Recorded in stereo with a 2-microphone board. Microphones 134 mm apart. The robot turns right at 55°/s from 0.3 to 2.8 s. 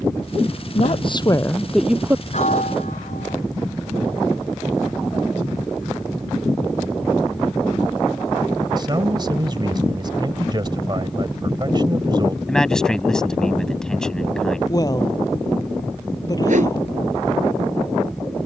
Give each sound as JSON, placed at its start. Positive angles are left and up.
{"t": 0.8, "sound": "a woman speaking", "azimuth_deg": 120}
{"t": 2.3, "sound": "a piano", "side_deg": 60}
{"t": 8.7, "sound": "a man speaking", "side_deg": -35}
{"t": 12.5, "sound": "a man speaking", "side_deg": 5}
{"t": 14.7, "sound": "a woman speaking", "side_deg": 30}
{"t": 16.4, "sound": "a whoosh", "side_deg": -75}